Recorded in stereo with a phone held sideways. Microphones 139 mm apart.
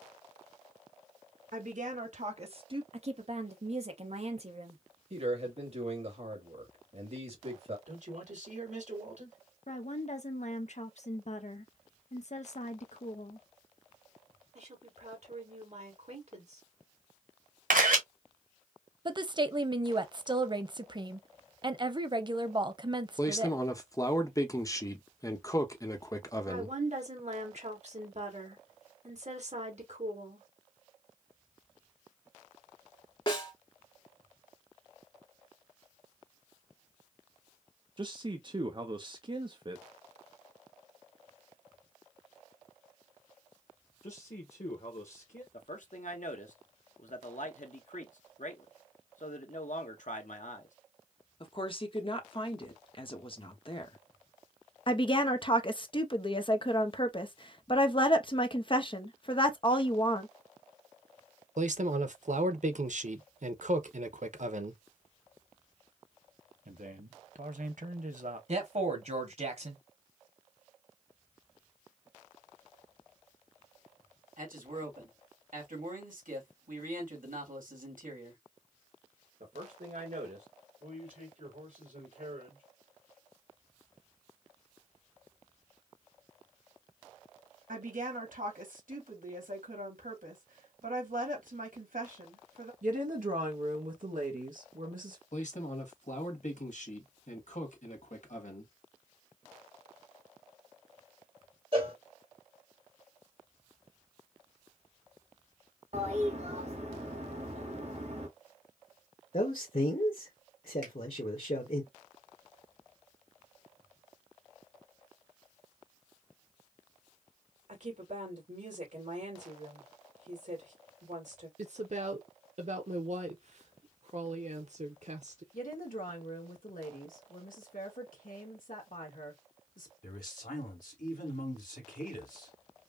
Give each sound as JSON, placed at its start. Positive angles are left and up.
{"t": 1.5, "sound": "a woman speaking", "side_deg": -75, "distance_m": 1.6}
{"t": 2.9, "sound": "a woman speaking", "side_deg": -50, "distance_m": 0.9}
{"t": 5.1, "sound": "a man speaking", "side_deg": -50, "distance_m": 1.9}
{"t": 7.9, "sound": "a man speaking", "side_deg": -60, "distance_m": 2.5}
{"t": 9.7, "sound": "a woman speaking", "side_deg": 55, "distance_m": 0.5}
{"t": 14.6, "sound": "a woman speaking", "side_deg": -55, "distance_m": 2.0}
{"t": 17.7, "sound": "a camera shutter", "side_deg": -85, "distance_m": 1.3}
{"t": 19.1, "sound": "a woman speaking", "side_deg": -35, "distance_m": 0.6}
{"t": 23.2, "sound": "a man speaking", "side_deg": 25, "distance_m": 0.9}
{"t": 26.5, "sound": "a woman speaking", "side_deg": -55, "distance_m": 1.9}
{"t": 33.3, "sound": "a snare drum", "side_deg": 40, "distance_m": 1.4}
{"t": 38.0, "sound": "a man speaking", "side_deg": -35, "distance_m": 0.6}
{"t": 44.0, "sound": "a man speaking", "side_deg": 60, "distance_m": 1.0}
{"t": 45.5, "sound": "a man speaking", "side_deg": 65, "distance_m": 1.0}
{"t": 51.4, "sound": "a woman speaking", "side_deg": 40, "distance_m": 0.9}
{"t": 54.9, "sound": "a woman speaking", "side_deg": 35, "distance_m": 0.7}
{"t": 61.6, "sound": "a man speaking", "side_deg": -60, "distance_m": 0.7}
{"t": 66.7, "sound": "a man speaking", "side_deg": -70, "distance_m": 1.0}
{"t": 68.5, "sound": "a man speaking", "side_deg": -65, "distance_m": 1.1}
{"t": 74.4, "sound": "a man speaking", "side_deg": -80, "distance_m": 2.5}
{"t": 79.4, "sound": "a man speaking", "side_deg": -75, "distance_m": 1.5}
{"t": 80.8, "sound": "a man speaking", "side_deg": -65, "distance_m": 2.5}
{"t": 87.7, "sound": "a woman speaking", "side_deg": -80, "distance_m": 2.5}
{"t": 92.8, "sound": "a woman speaking", "side_deg": -85, "distance_m": 1.9}
{"t": 95.3, "sound": "a man speaking", "side_deg": 60, "distance_m": 1.5}
{"t": 101.7, "sound": "a cowbell", "side_deg": -40, "distance_m": 1.7}
{"t": 105.9, "sound": "a toilet flushing", "side_deg": -55, "distance_m": 1.3}
{"t": 109.3, "sound": "a man speaking", "side_deg": 60, "distance_m": 1.2}
{"t": 110.8, "sound": "a finger snap", "side_deg": -85, "distance_m": 2.5}
{"t": 117.7, "sound": "a woman speaking", "side_deg": -65, "distance_m": 2.5}
{"t": 121.6, "sound": "a woman speaking", "side_deg": -55, "distance_m": 0.6}
{"t": 125.5, "sound": "a woman speaking", "side_deg": 75, "distance_m": 1.4}
{"t": 130.0, "sound": "a man speaking", "side_deg": 80, "distance_m": 1.9}